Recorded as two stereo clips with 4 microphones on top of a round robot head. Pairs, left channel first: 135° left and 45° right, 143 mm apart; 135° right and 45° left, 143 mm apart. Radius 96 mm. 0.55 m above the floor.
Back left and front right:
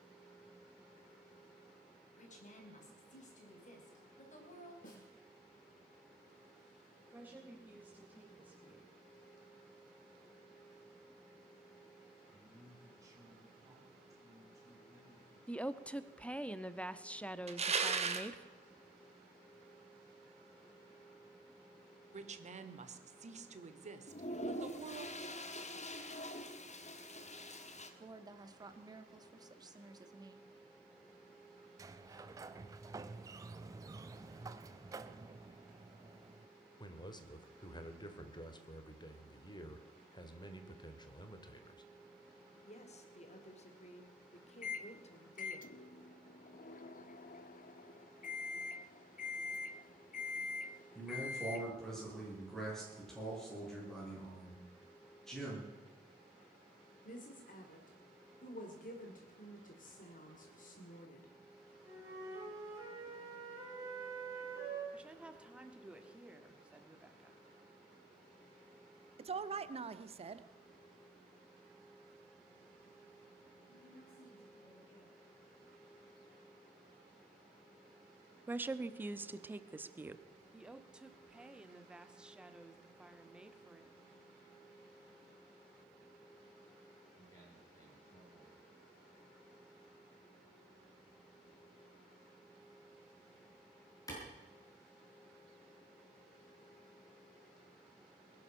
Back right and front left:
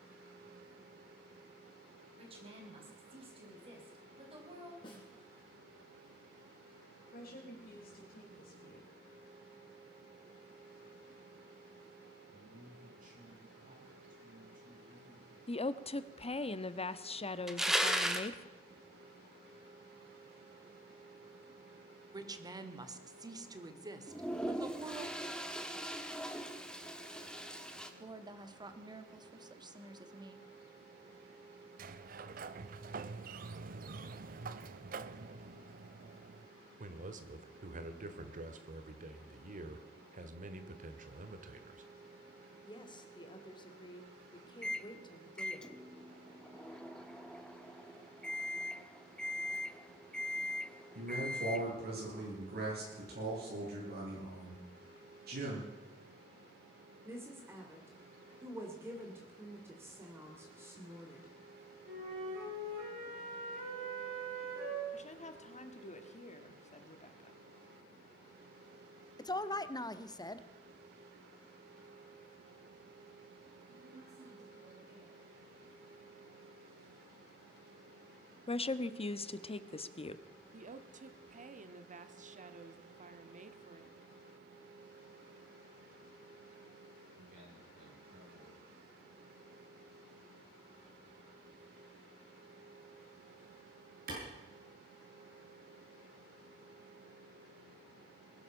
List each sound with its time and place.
2.2 s a woman speaking: 100° left, 4.5 m
4.8 s a snare drum: 170° left, 5 m
7.1 s a woman speaking: 125° right, 3.5 m
12.3 s a man speaking: 20° left, 6 m
15.5 s a woman speaking: 150° right, 0.9 m
17.5 s crushing: 40° right, 1.8 m
22.1 s a woman speaking: 15° right, 1.7 m
24.1 s a toilet flushing: 145° left, 1.7 m
28.0 s a woman speaking: straight ahead, 1.6 m
31.8 s a sliding door: 20° left, 0.6 m
36.8 s a man speaking: 75° left, 1.8 m
42.6 s a woman speaking: 170° left, 2 m
44.6 s a microwave: 145° left, 0.9 m
51.0 s a man speaking: 45° left, 9.5 m
57.0 s a woman speaking: 120° left, 2.5 m
61.9 s a flute: 25° left, 7 m
64.9 s a woman speaking: 125° right, 1.9 m
69.2 s a woman speaking: 80° right, 1.0 m
73.7 s a woman speaking: 85° left, 5 m
78.5 s a woman speaking: 115° right, 0.9 m
80.5 s a woman speaking: 35° left, 1.3 m
87.2 s a man speaking: 65° left, 9.5 m
94.1 s a clap: 65° left, 7 m